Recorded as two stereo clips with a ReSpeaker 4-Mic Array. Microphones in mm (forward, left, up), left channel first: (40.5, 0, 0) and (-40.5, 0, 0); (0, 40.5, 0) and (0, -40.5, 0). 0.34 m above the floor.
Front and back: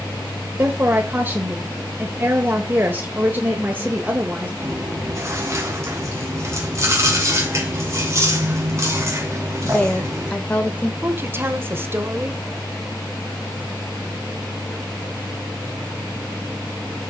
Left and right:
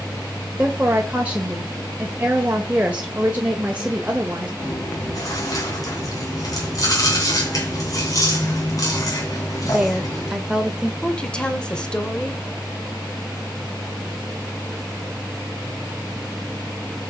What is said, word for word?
Therefore I caution thee, if e'er thou hearest originate my city otherwise, Laird, I held a think. Won't you tell us a story?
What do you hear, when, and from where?
0.6 s a woman speaking: 145° right, 1.2 m
4.6 s chewing: 130° left, 2.5 m
9.6 s a woman speaking: 25° right, 1.5 m
11.0 s a woman speaking: 155° left, 1.4 m